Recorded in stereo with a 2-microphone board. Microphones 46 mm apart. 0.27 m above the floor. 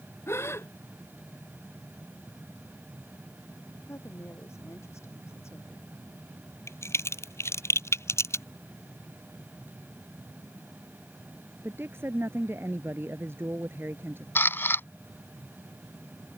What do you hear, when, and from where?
0.3 s a gasp: 70° left (ahead or behind)
3.9 s a woman speaking: 85° left
6.7 s a crack: 80° left
11.6 s a woman speaking: 60° right (ahead or behind)
14.3 s a camera shutter: 55° left (ahead or behind)